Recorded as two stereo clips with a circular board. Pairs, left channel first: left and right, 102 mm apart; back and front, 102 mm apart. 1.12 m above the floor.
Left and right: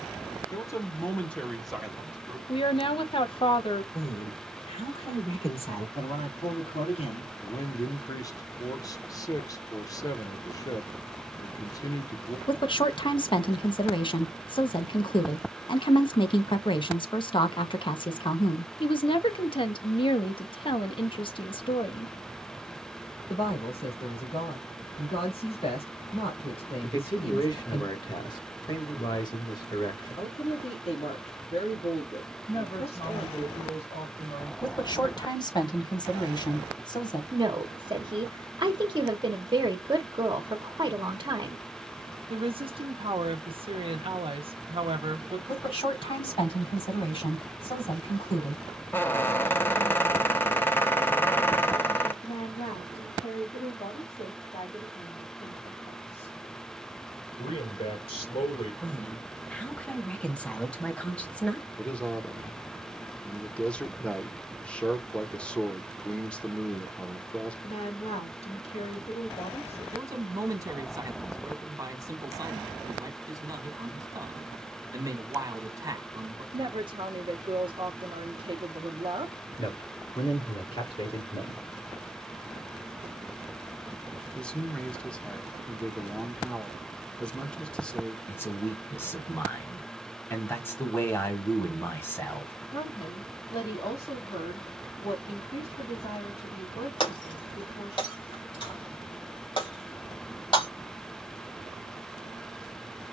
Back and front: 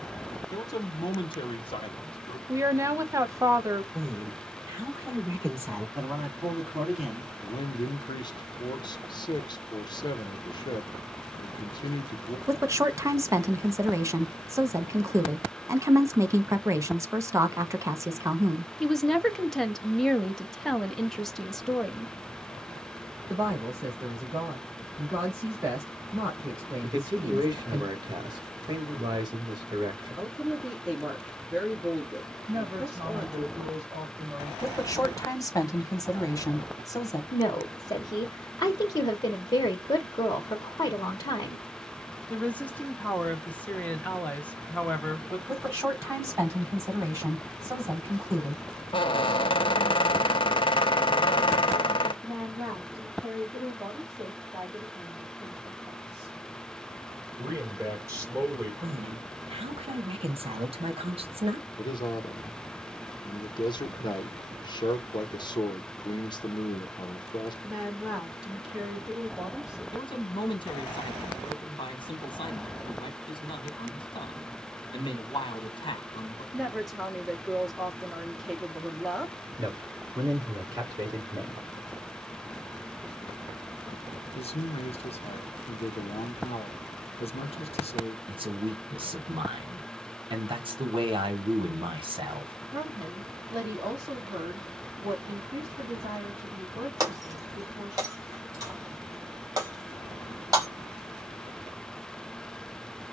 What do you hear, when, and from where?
0.5 s a man speaking: 135° left, 0.9 m; by 2.4 s 165° right, 1.3 m
2.5 s a woman speaking: 60° left, 0.5 m
3.9 s a woman speaking: 65° left, 2.5 m
6.0 s a man speaking: 85° left, 2.5 m
7.4 s a man speaking: 140° left, 0.7 m
12.5 s a woman speaking: 60° left, 0.7 m
18.8 s a woman speaking: 95° left, 0.7 m
23.3 s a woman speaking: 60° left, 3 m
26.8 s a man speaking: 45° left, 1.7 m
30.2 s a woman speaking: 85° left, 2.5 m
32.5 s a woman speaking: 60° left, 2.5 m
34.6 s a woman speaking: 130° left, 1.2 m
37.3 s a woman speaking: 140° right, 1.0 m
42.3 s a woman speaking: 105° right, 0.8 m
45.5 s a woman speaking: 60° left, 3.5 m
48.9 s a squeak: 160° left, 0.6 m
52.2 s a woman speaking: 90° left, 2.0 m
57.4 s a man speaking: 60° left, 4 m
58.8 s a woman speaking: 10° left, 1.1 m
61.8 s a man speaking: 165° left, 0.9 m
67.6 s a woman speaking: 80° left, 1.6 m
69.9 s a man speaking: 145° right, 1.3 m
76.5 s a woman speaking: 90° right, 0.9 m
79.6 s a man speaking: 50° left, 3 m
84.3 s a man speaking: 170° left, 0.7 m
88.3 s a man speaking: 25° left, 1.3 m
92.7 s a woman speaking: 50° left, 2.5 m
97.0 s breaking glass: 55° left, 2.5 m